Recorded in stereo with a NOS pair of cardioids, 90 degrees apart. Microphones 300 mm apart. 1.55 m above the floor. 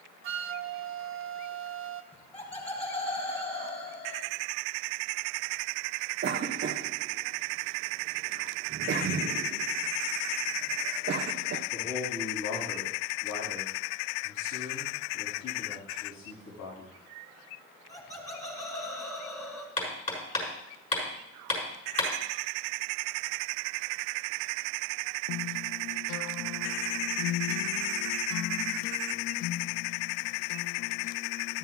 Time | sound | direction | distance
0.2 | a flute | 45° right | 0.8 m
2.1 | laughter | 20° left | 5 m
6.2 | a cough | 40° right | 1.0 m
11.7 | a man speaking | 65° left | 6 m
17.9 | laughter | 10° left | 3.5 m
19.8 | hammering | 20° left | 6 m
25.3 | a guitar | 60° left | 0.6 m